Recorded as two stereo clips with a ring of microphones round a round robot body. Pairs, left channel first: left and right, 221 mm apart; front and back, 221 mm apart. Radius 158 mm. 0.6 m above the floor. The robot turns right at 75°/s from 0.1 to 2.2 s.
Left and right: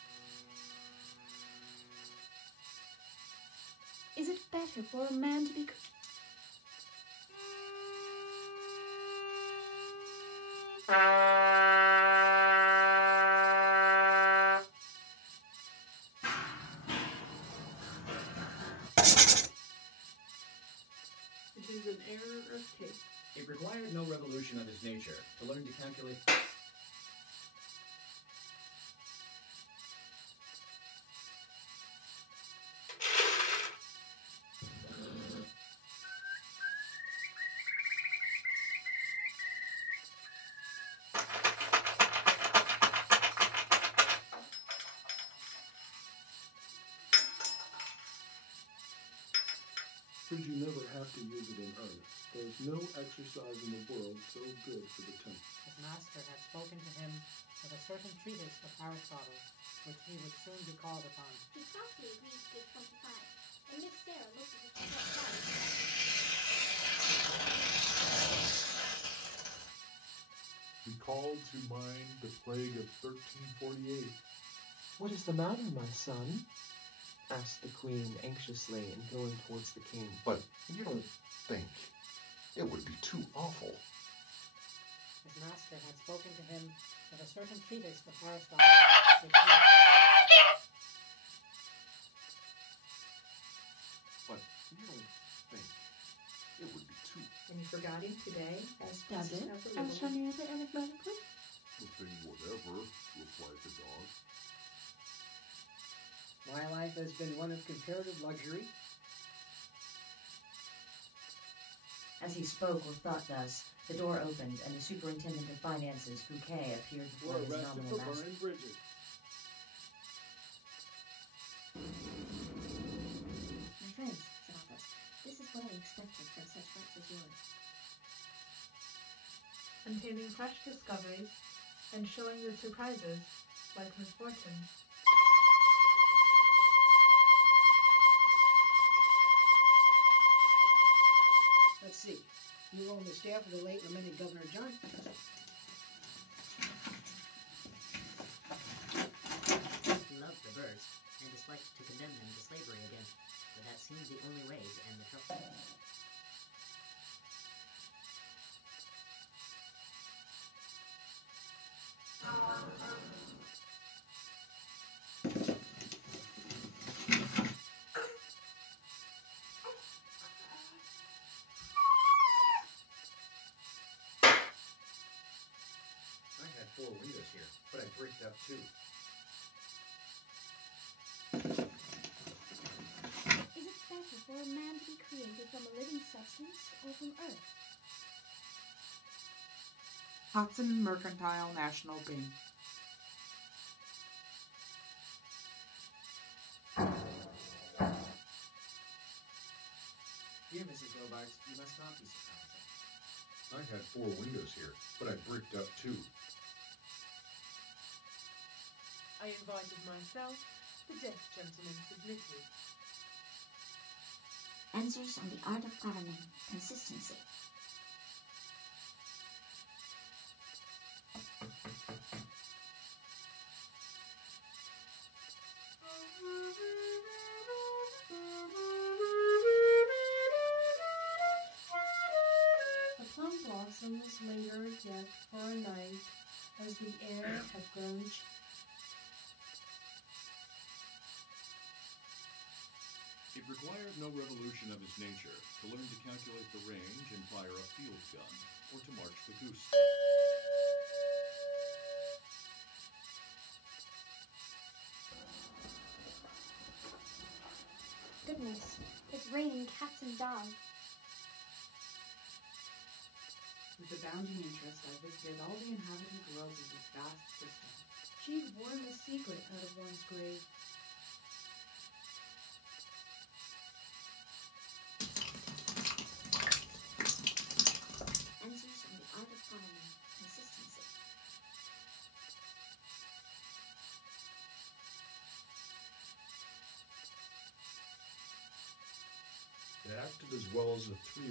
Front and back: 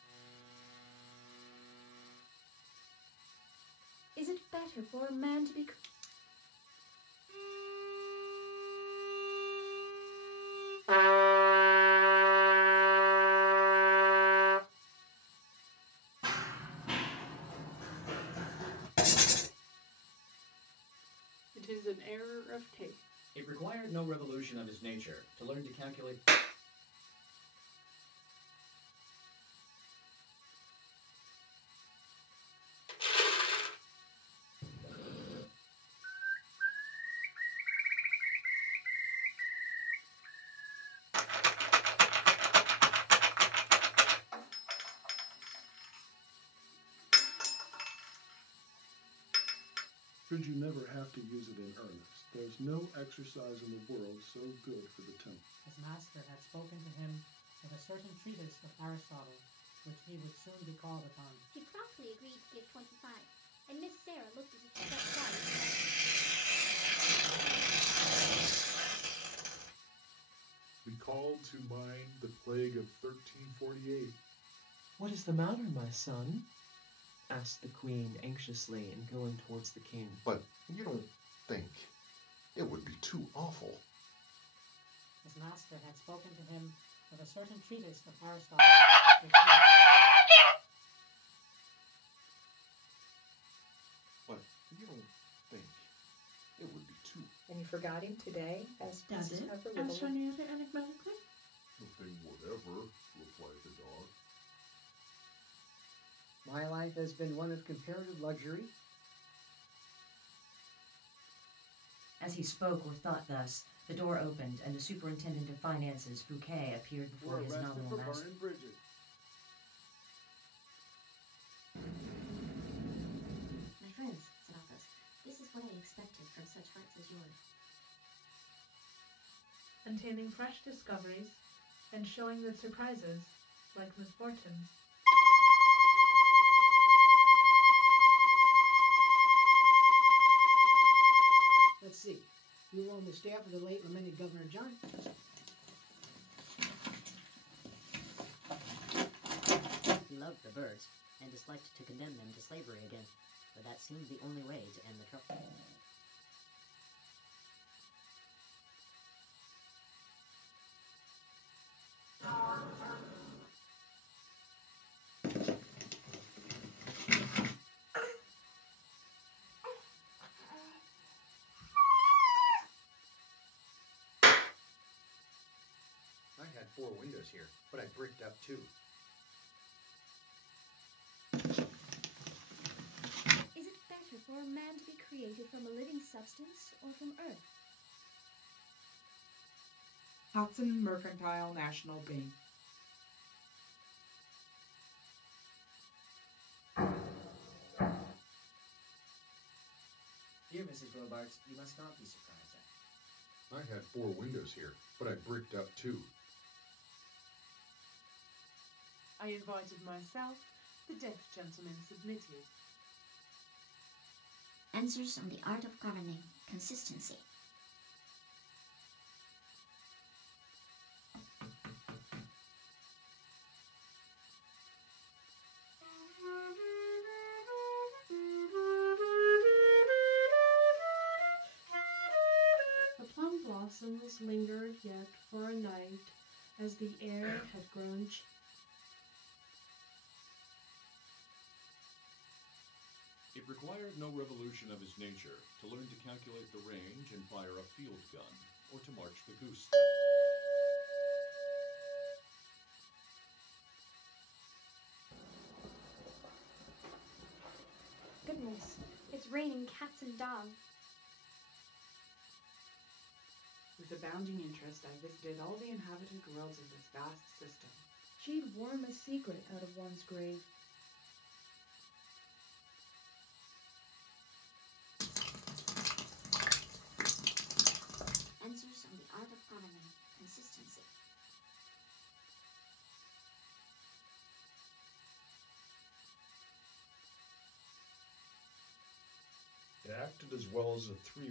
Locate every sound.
4.2 s a woman speaking: 70° right, 1.1 m
5.8 s a pop: 145° left, 1.2 m
7.3 s a violin: 150° left, 1.0 m
10.9 s a trumpet: 115° left, 1.8 m
16.2 s running footsteps: 120° left, 0.8 m; by 18.9 s 70° left, 1.7 m
19.0 s writing: 50° right, 0.9 m
21.6 s a woman speaking: 85° left, 1.6 m
23.4 s a man speaking: 125° left, 2.0 m
26.3 s a clap: 150° left, 0.7 m
32.9 s crushing: 55° left, 1.0 m
34.6 s breathing: 55° left, 1.2 m
36.0 s a bird: 90° left, 1.8 m
41.1 s a rattle: 170° right, 0.8 m
44.3 s a doorbell: 90° left, 1.7 m
50.3 s a man speaking: 165° right, 0.8 m
55.6 s a man speaking: 170° right, 1.0 m
61.5 s a woman speaking: 100° left, 1.4 m
64.8 s tearing paper: 130° left, 1.8 m
70.8 s a man speaking: 170° right, 1.2 m
75.0 s a woman speaking: 145° left, 1.3 m
80.2 s a man speaking: 45° left, 1.0 m
85.2 s a man speaking: 130° left, 1.4 m
88.6 s a scream: 80° left, 3 m
94.3 s a man speaking: 140° left, 1.1 m
97.5 s a woman speaking: 75° left, 3.5 m
99.1 s a woman speaking: 165° left, 1.3 m
101.8 s a man speaking: 50° left, 1.3 m
106.5 s a man speaking: 125° left, 1.3 m
112.2 s a woman speaking: 140° left, 1.6 m
117.2 s a man speaking: 65° right, 0.7 m
121.8 s a sliding door: straight behind, 0.5 m
123.8 s a woman speaking: 155° right, 1.3 m
129.8 s a woman speaking: 170° right, 1.5 m
135.1 s a violin: 90° left, 1.1 m
141.8 s a man speaking: 120° right, 0.7 m
144.8 s a zipper: 120° left, 1.2 m
150.1 s a man speaking: 70° left, 1.8 m
155.3 s a pop: 165° left, 0.8 m
162.2 s a sliding door: 105° left, 3.5 m
165.2 s a zipper: 80° left, 2.0 m
167.9 s a baby crying: 95° left, 2 m
174.2 s a clap: 155° left, 1.3 m
176.4 s a man speaking: 85° left, 1.6 m
181.3 s a zipper: 165° right, 0.5 m
183.6 s a woman speaking: 155° left, 0.8 m
190.3 s a woman speaking: 20° right, 1.1 m
196.8 s an explosion: 40° left, 0.8 m
200.5 s a man speaking: 90° left, 3 m
203.5 s a man speaking: 110° left, 2 m
209.2 s a woman speaking: 105° left, 1.5 m
214.7 s a woman speaking: 160° right, 0.8 m
221.1 s knocking: 175° right, 0.8 m
225.8 s a flute: 90° left, 3 m
228.1 s a flute: 165° left, 1.1 m
233.0 s a woman speaking: 130° left, 2.0 m
237.2 s whispering: 75° left, 3 m
243.3 s a man speaking: 55° left, 1.4 m
249.7 s a bell: 55° left, 0.8 m
255.1 s footsteps: 135° left, 0.8 m; by 259.2 s 110° left, 3 m
258.3 s a woman speaking: 100° right, 1.1 m
263.8 s a woman speaking: 90° left, 2 m
268.2 s a woman speaking: 95° left, 2.5 m
275.0 s dripping: 65° left, 1.2 m
278.4 s a woman speaking: 110° left, 2 m
289.8 s a man speaking: 75° left, 3 m